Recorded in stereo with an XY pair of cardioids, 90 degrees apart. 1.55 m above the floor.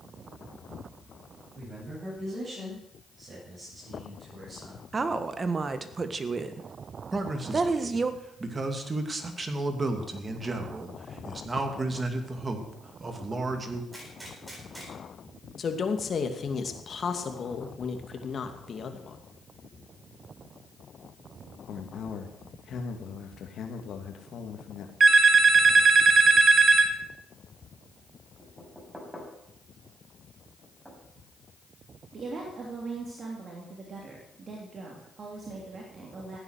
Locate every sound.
1.6 s a man speaking: 45° right, 9.5 m
4.9 s a woman speaking: 40° right, 1.5 m
7.1 s a man speaking: 35° right, 2.5 m
13.9 s a gunshot: 20° right, 9 m
15.6 s a woman speaking: 45° left, 2.5 m
21.7 s a man speaking: 65° left, 2.5 m
25.0 s a phone ringing: 40° right, 2.0 m
28.4 s knocking: 10° right, 6 m
32.1 s a woman speaking: 50° right, 3 m